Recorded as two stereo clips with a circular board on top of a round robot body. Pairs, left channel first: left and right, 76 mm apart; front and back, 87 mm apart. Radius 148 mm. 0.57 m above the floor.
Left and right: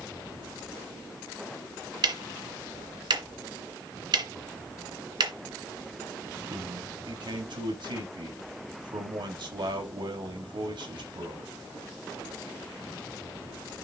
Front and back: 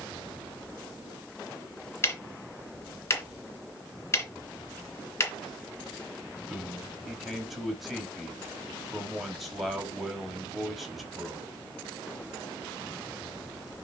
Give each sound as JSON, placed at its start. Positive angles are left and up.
{"t": 2.0, "sound": "ticking", "azimuth_deg": -65, "distance_m": 2.0}
{"t": 6.5, "sound": "a man speaking", "azimuth_deg": -90, "distance_m": 4.5}